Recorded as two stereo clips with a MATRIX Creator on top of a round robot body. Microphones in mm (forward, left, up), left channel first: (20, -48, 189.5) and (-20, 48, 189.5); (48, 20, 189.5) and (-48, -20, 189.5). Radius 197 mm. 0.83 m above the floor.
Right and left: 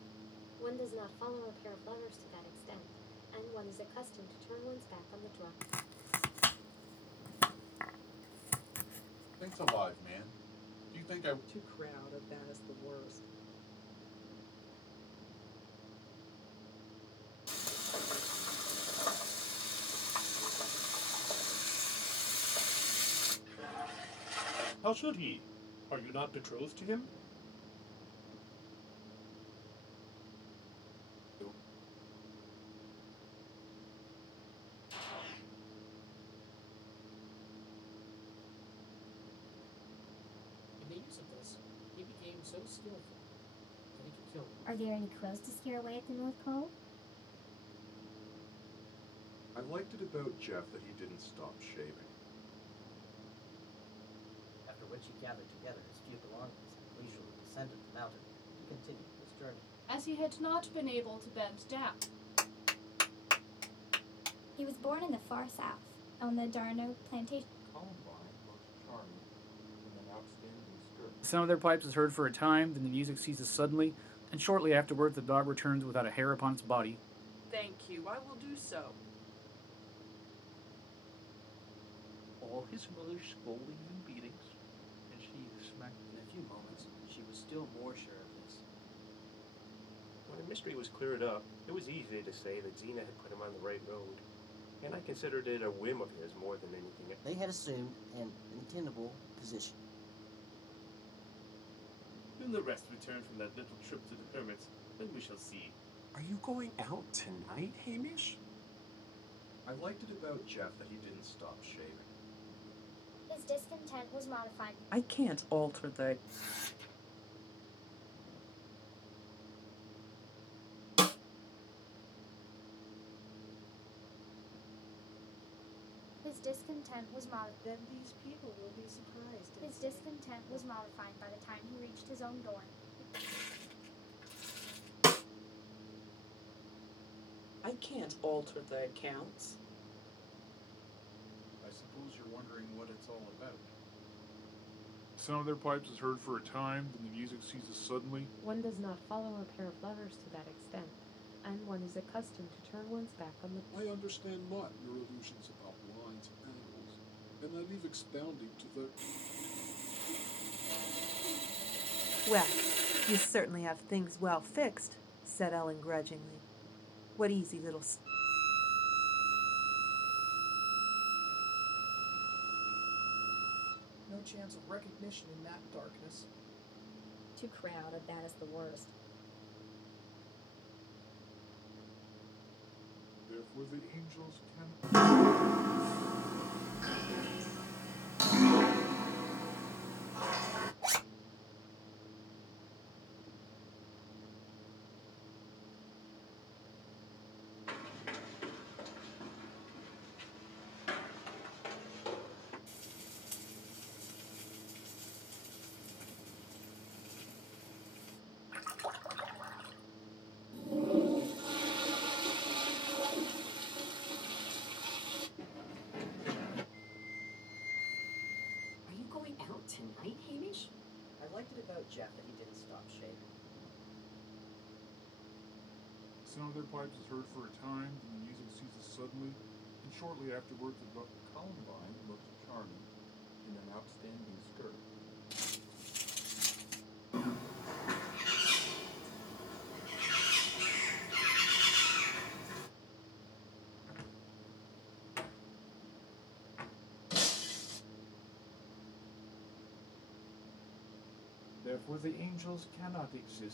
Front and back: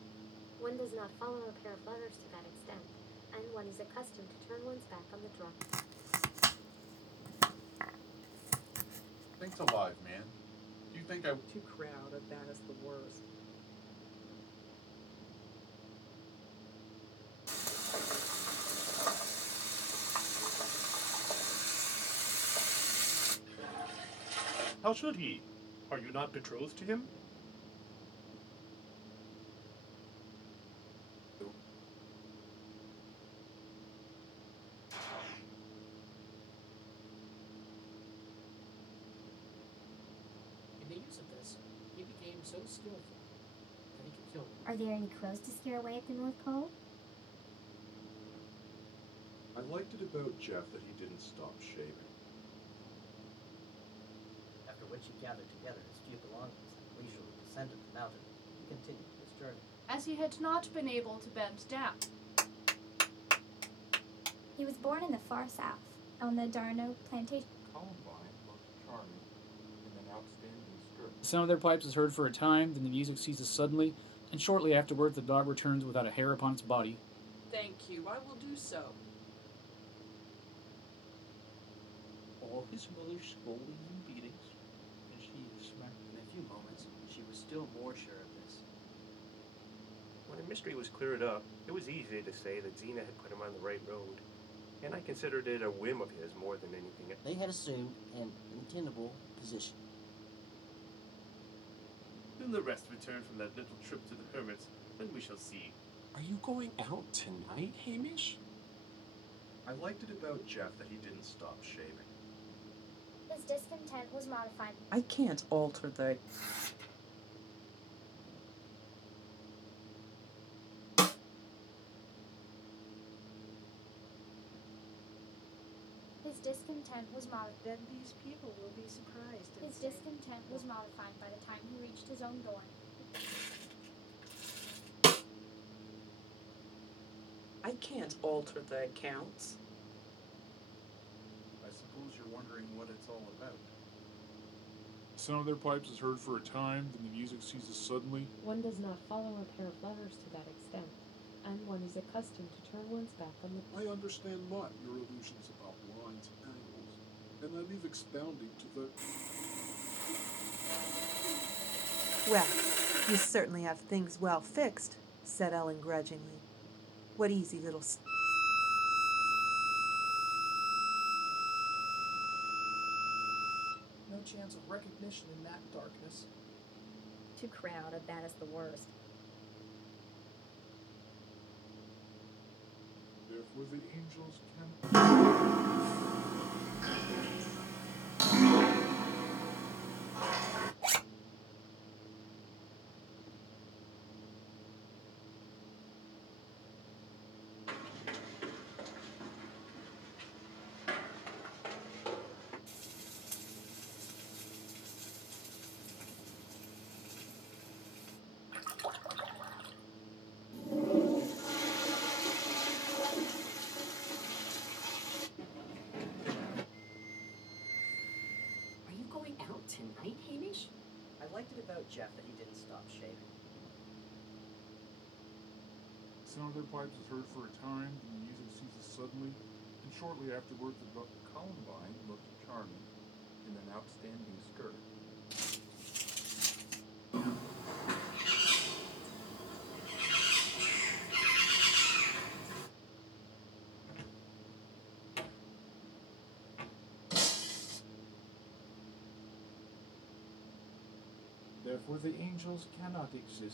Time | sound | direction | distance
0.6 | a woman speaking | 50° right | 2.5 m
5.6 | chopping | 120° right | 0.5 m
9.4 | a man speaking | 55° right | 2.5 m
11.5 | a woman speaking | 50° right | 1.2 m
17.5 | frying | 45° right | 3 m
23.5 | a toilet flushing | 165° right | 1.0 m
24.8 | a man speaking | 60° right | 1.3 m
31.4 | a microwave | 45° right | 2.0 m
34.9 | a gunshot | 30° right | 1.0 m
40.8 | a man speaking | 60° right | 2.5 m
44.6 | a woman speaking | 85° right | 1.6 m
49.5 | a man speaking | 5° left | 1.3 m
54.7 | a man speaking | 20° right | 3 m
59.9 | a woman speaking | 60° right | 1.4 m
62.0 | a clap | 20° right | 2.0 m
64.6 | a woman speaking | 100° right | 1.1 m
67.5 | a man speaking | 60° right | 2.5 m
71.2 | a man speaking | 45° left | 0.5 m
77.5 | a woman speaking | 45° left | 1.5 m
82.4 | a man speaking | 35° left | 0.9 m
86.1 | a man speaking | 30° right | 2.5 m
90.3 | a man speaking | 90° right | 1.1 m
97.2 | a man speaking | 60° left | 0.7 m
102.4 | a man speaking | 70° right | 1.7 m
106.1 | a woman speaking | 175° left | 0.7 m
109.7 | a man speaking | 65° right | 2.5 m
113.3 | a woman speaking | 30° right | 3 m
114.9 | a woman speaking | 125° right | 0.8 m
116.3 | tearing paper | 40° right | 2.5 m
121.0 | a snare drum | 80° left | 1.1 m
126.2 | a woman speaking | 65° left | 0.7 m
127.6 | a woman speaking | 60° right | 1.2 m
129.6 | a woman speaking | 10° right | 1.5 m
133.1 | crushing | 10° right | 1.3 m
135.0 | a snare drum | straight behind | 0.6 m
137.6 | a woman speaking | 65° right | 1.7 m
141.6 | a man speaking | 40° right | 1.9 m
145.2 | a man speaking | 170° right | 0.6 m
148.4 | a woman speaking | 20° left | 0.6 m
153.7 | a man speaking | 35° right | 1.8 m
159.0 | sawing | 135° left | 0.6 m
162.3 | a woman speaking | 120° right | 0.7 m
168.1 | a violin | 115° left | 0.5 m
174.1 | a woman speaking | 65° left | 1.3 m
177.4 | a woman speaking | 50° right | 1.3 m
183.3 | a man speaking | 15° right | 2.5 m
184.8 | dripping | 160° left | 0.9 m
190.8 | a zipper | 165° left | 0.7 m
197.7 | running footsteps | 175° left | 0.8 m
202.7 | frying | 115° left | 0.7 m
208.5 | a splash | 175° left | 0.9 m
210.5 | a toilet flushing | 80° left | 0.7 m
215.4 | running footsteps | 25° left | 1.1 m
216.7 | a flute | 70° right | 1.9 m
218.9 | a woman speaking | 55° right | 2 m
221.2 | a man speaking | 65° right | 2 m
226.2 | a man speaking | 155° left | 0.9 m
231.1 | a man speaking | 70° right | 1.6 m
235.3 | crumpling | 20° right | 1.5 m
237.1 | a bird | 10° right | 1.5 m
243.9 | a cupboard door | straight ahead | 0.7 m
247.1 | breaking glass | 25° right | 3 m
251.6 | a man speaking | 15° right | 1.3 m